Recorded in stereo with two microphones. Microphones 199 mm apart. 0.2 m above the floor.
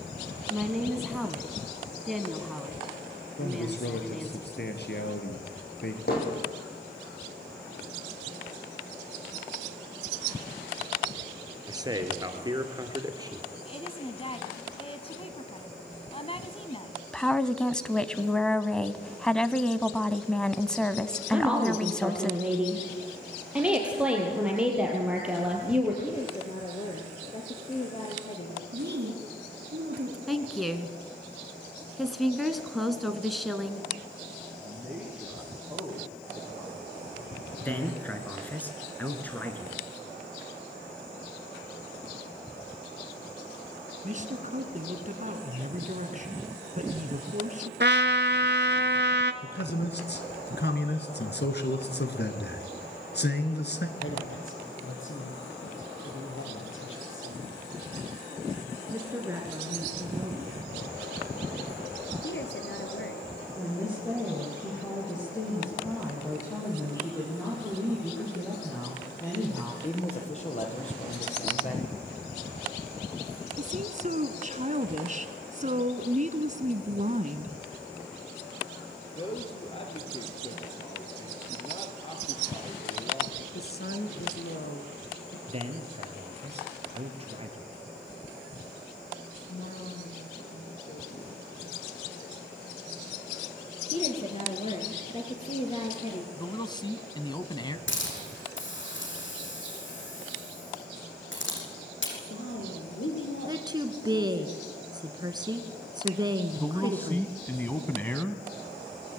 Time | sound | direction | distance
0.5 | a woman speaking | centre (ahead or behind) | 1.8 m
3.4 | a man speaking | 60° left (ahead or behind) | 3.5 m
6.1 | hammering | 50° left (ahead or behind) | 9.5 m
11.7 | a man speaking | 20° right (ahead or behind) | 3 m
13.7 | a woman speaking | 30° left (ahead or behind) | 1.8 m
17.1 | a woman speaking | 5° left (ahead or behind) | 1.1 m
21.3 | a woman speaking | 5° right (ahead or behind) | 4.5 m
26.0 | a woman speaking | 30° left (ahead or behind) | 4 m
28.7 | a woman speaking | 60° right (ahead or behind) | 3 m
30.3 | a woman speaking | centre (ahead or behind) | 2.5 m
34.6 | a man speaking | 5° right (ahead or behind) | 9 m
37.6 | a man speaking | 10° left (ahead or behind) | 3.5 m
44.0 | a man speaking | 40° right (ahead or behind) | 3 m
47.8 | a trumpet | 60° right (ahead or behind) | 1.2 m
49.4 | a man speaking | 60° left (ahead or behind) | 2.5 m
54.0 | a man speaking | 80° left | 5.5 m
58.9 | a woman speaking | 10° right (ahead or behind) | 3.5 m
62.2 | a woman speaking | 65° left (ahead or behind) | 4 m
63.5 | a woman speaking | 15° left (ahead or behind) | 8.5 m
69.8 | a man speaking | 35° left (ahead or behind) | 6.5 m
73.6 | a woman speaking | 40° right (ahead or behind) | 1.6 m
79.2 | a man speaking | 30° left (ahead or behind) | 3.5 m
83.5 | a woman speaking | 55° left (ahead or behind) | 2.5 m
85.5 | a man speaking | 30° right (ahead or behind) | 4 m
89.5 | a woman speaking | 40° left (ahead or behind) | 3 m
93.9 | a woman speaking | 30° left (ahead or behind) | 3.5 m
96.4 | a man speaking | 20° left (ahead or behind) | 1.2 m
97.9 | a hiss | 70° left (ahead or behind) | 6 m
102.2 | a woman speaking | 75° left (ahead or behind) | 6.5 m
103.5 | a woman speaking | 20° right (ahead or behind) | 2 m
106.6 | a man speaking | 10° left (ahead or behind) | 1.3 m